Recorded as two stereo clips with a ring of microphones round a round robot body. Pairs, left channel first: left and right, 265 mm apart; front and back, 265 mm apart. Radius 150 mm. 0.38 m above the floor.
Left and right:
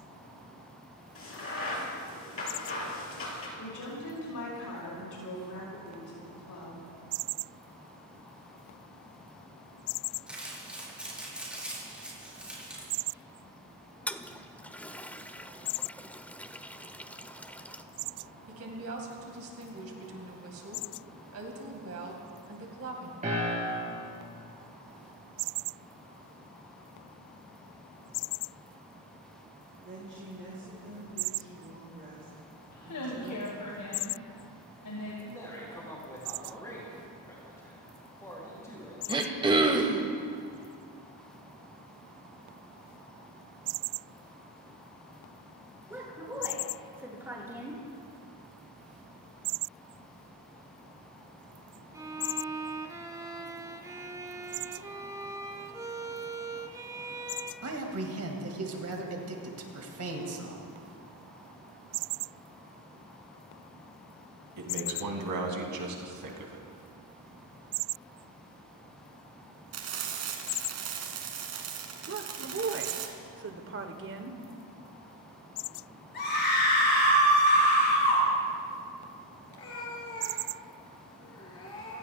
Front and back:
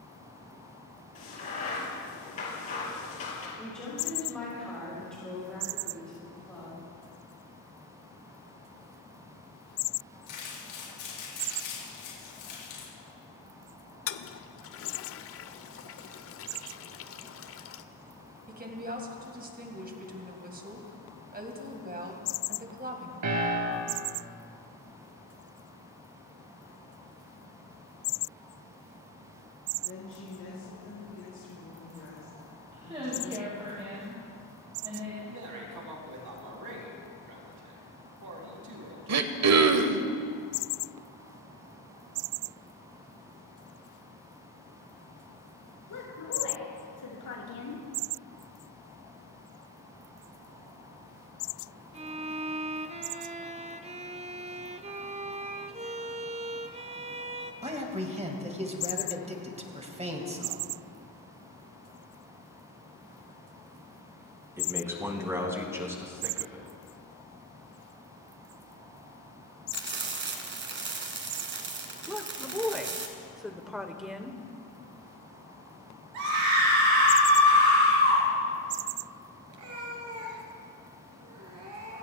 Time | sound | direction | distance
1.1 | a crack | 50° left | 5 m
3.6 | a woman speaking | 90° left | 5.5 m
10.3 | crumpling | 5° right | 7 m
14.1 | a toilet flushing | 5° left | 0.7 m
18.5 | a woman speaking | 125° right | 2.5 m
23.2 | a piano | 160° right | 3 m
29.8 | a woman speaking | 40° right | 5 m
32.7 | a woman speaking | 105° left | 2.5 m
35.2 | a man speaking | 170° left | 4 m
39.1 | throat clearing | 160° right | 1.0 m
45.9 | a woman speaking | 10° right | 6.5 m
51.9 | a violin | 155° right | 0.9 m
57.6 | a man speaking | 115° right | 2.5 m
64.6 | a man speaking | 100° right | 3 m
69.7 | frying | 130° right | 1.9 m
72.1 | a woman speaking | 90° right | 1.5 m
76.1 | a scream | 150° left | 6.5 m
79.5 | a cat meowing | 140° left | 2.5 m